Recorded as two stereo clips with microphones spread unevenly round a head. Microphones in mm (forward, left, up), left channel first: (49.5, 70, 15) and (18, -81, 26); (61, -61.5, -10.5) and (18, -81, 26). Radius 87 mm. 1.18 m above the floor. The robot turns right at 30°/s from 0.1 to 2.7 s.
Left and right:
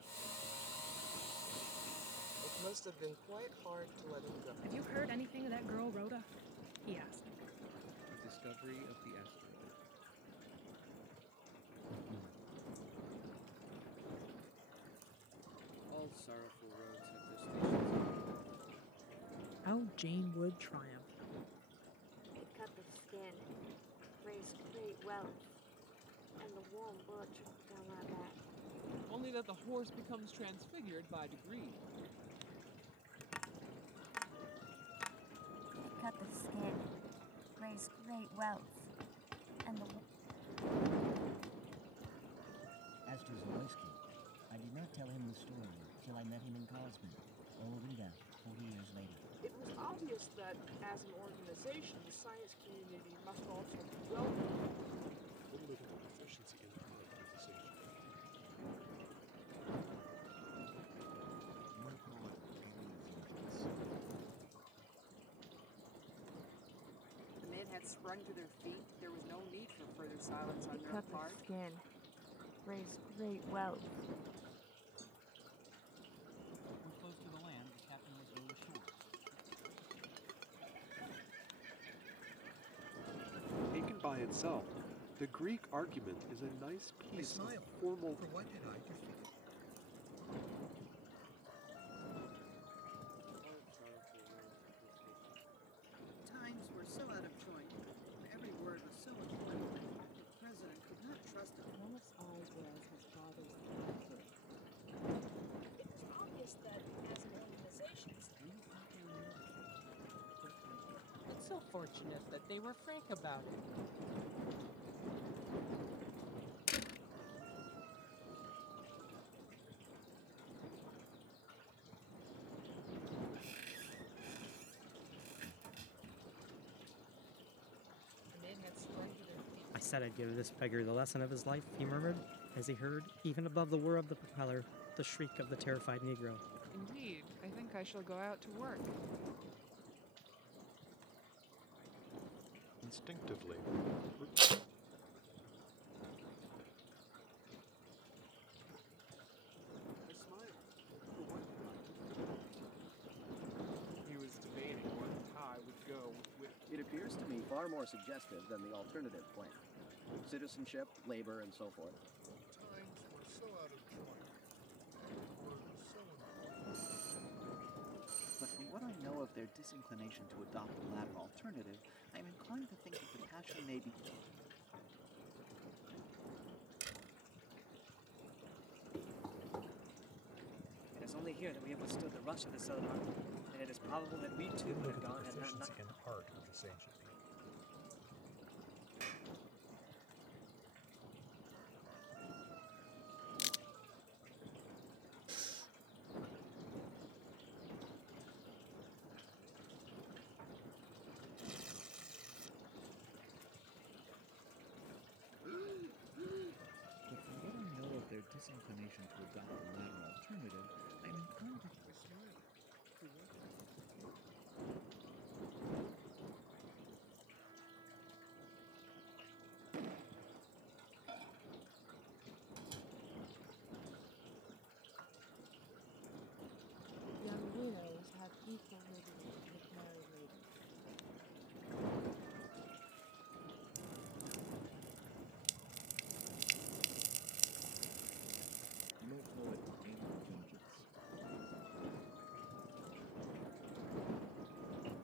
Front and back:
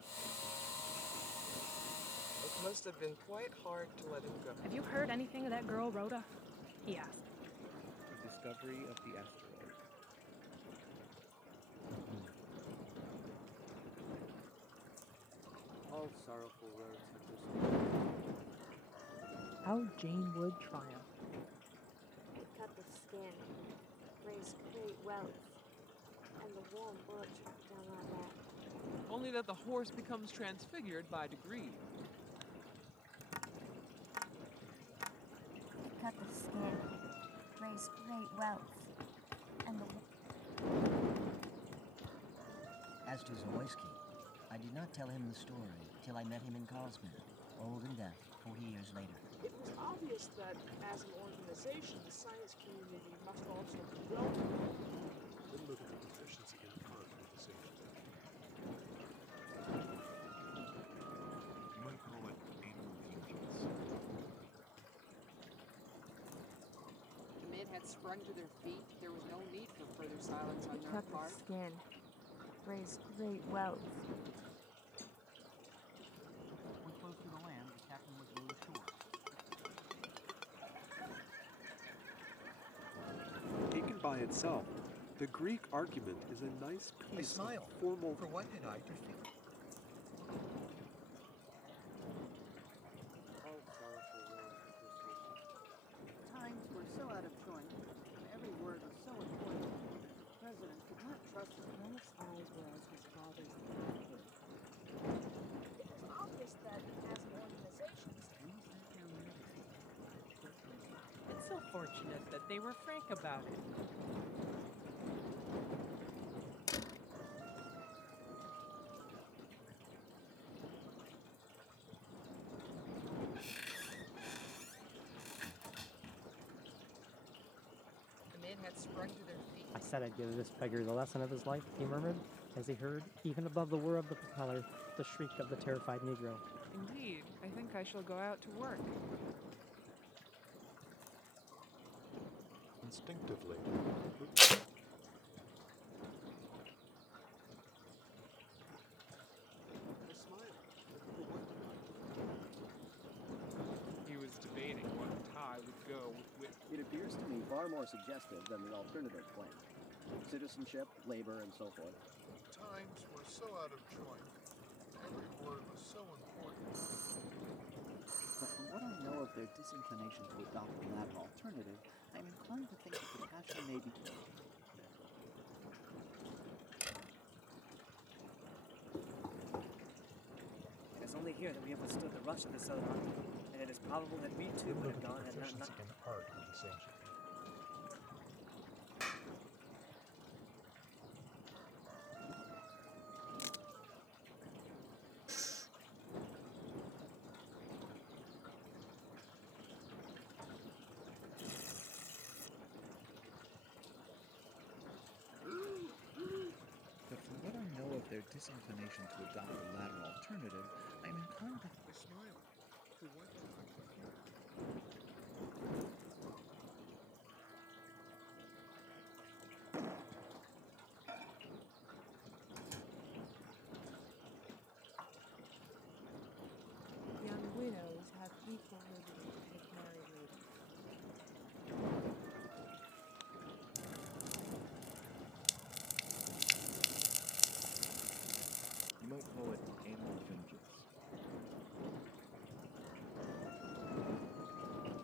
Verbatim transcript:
It must have been quite hard to let him go. Have you heard anything of that girl, Rhoda? He asked. The discovery of the asteroid. Hmm. All sorrowful roads have their stations. How Jane would triumph. Pick up the skin, raise great wealth, and the warm blood trickle down my back. Only that the horse becomes transfigured by degree. Cut the skin, raise great wealth, and the... As to Zawoyski, I did not tell him the story till I met him in Cosmin, old and deaf, forty years later. It was obvious that, as an organization, the science community must also be welcome. Little bit of deficiency in part with this agent. You might call it anal fusions. The men had sprung to their feet. There was no need for further silence on their part. Cut the skin, raise great wealth. We're close to the land. The captain was reassured. Taken by itself, the Greek argument is a nice piece I of formal... For what had I to think? Times were so out of joint, and every word was so important, that the president could not trust him. Kenneth's eyes were as his father's. It was obvious that, as an organization... It's so fortunate that they were frank about it. Had sprung to their feet. I said I'd give this beggar the lesson of his life, he murmured, as he heard, even above the whir of the propeller, the shriek of the terrified Negro. Indeed, I think I shall go out to work. Instinctively. I smiled. For what? He was debating what Ty would go with. It appears to me far more suggestive than the alternative plan. Citizenship, labor, and so forth. Times were so out of joint. Every word was so important. But from what I know of their disinclination to adopt the latter alternative, I am inclined to think that the passion may be... It is only here that we have withstood the rush of the Southern Army, and it is probable that we too would have gone had not... not... in part of this agent. Their disinclination to adopt the latter alternative, I am inclined to smile. For what? Young widows have equal liberty with married ladies. You might call it anal vengeance.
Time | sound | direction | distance
2.4 | a woman speaking | 50° right | ?
4.6 | a woman speaking | 80° right | ?
8.1 | a man speaking | 125° right | ?
11.9 | breathing | 90° right | ?
15.9 | a man speaking | 110° left | ?
19.6 | a woman speaking | 105° left | ?
22.4 | a woman speaking | 160° left | ?
29.1 | a woman speaking | 55° right | ?
33.2 | tapping | 165° left | ?
35.8 | a woman speaking | straight behind | ?
39.0 | hammering | 20° right | ?
43.1 | a man speaking | 65° right | ?
49.4 | a woman speaking | 175° left | ?
55.5 | a man speaking | 155° right | ?
61.7 | a man speaking | 40° right | ?
67.4 | a woman speaking | 155° left | ?
70.7 | a woman speaking | 5° right | ?
75.0 | a cowbell | 30° right | ?
76.8 | a man speaking | 140° left | ?
78.4 | a ringtone | 90° right | ?
80.6 | laughter | 150° right | ?
83.7 | a man speaking | 25° right | ?
87.2 | a man speaking | 95° right | ?
89.2 | dishes clattering | 40° right | ?
93.4 | a man speaking | 95° right | ?
96.2 | a man speaking | 100° left | ?
101.7 | a woman speaking | 30° left | ?
105.8 | a woman speaking | 135° left | ?
108.4 | a man speaking | 165° right | ?
111.3 | a woman speaking | 20° left | ?
116.7 | a door slam | 60° left | ?
123.3 | a cupboard door | 75° right | ?
128.3 | a woman speaking | 60° right | ?
129.7 | a man speaking | 100° left | ?
136.7 | a woman speaking | 20° right | ?
142.8 | a man speaking | 165° left | ?
144.4 | tape being pulled | 45° right | ?
150.1 | a man speaking | straight behind | ?
154.1 | a man speaking | 30° right | ?
156.7 | a man speaking | 165° left | ?
162.4 | a man speaking | 75° right | ?
166.7 | a doorbell | 150° right | ?
168.4 | a man speaking | 165° left | ?
172.9 | a cough | 65° right | ?
176.8 | a door slam | 110° right | ?
178.9 | knocking | 15° right | ?
180.9 | a man speaking | 10° right | ?
184.7 | a man speaking | 155° left | ?
189.0 | a clap | 65° right | ?
193.4 | a crack | 95° left | ?
195.3 | breathing | 165° right | ?
201.4 | tearing paper | 20° right | ?
205.4 | breathing | 135° right | ?
207.1 | a man speaking | 70° right | ?
211.9 | a man speaking | 70° right | ?
217.3 | a trumpet | 170° right | ?
219.7 | an explosion | 100° right | ?
221.1 | a microwave | 165° right | ?
225.0 | a piano | 95° right | ?
227.2 | a woman speaking | 20° left | ?
233.8 | dripping | 75° right | ?
239.0 | a man speaking | 95° right | ?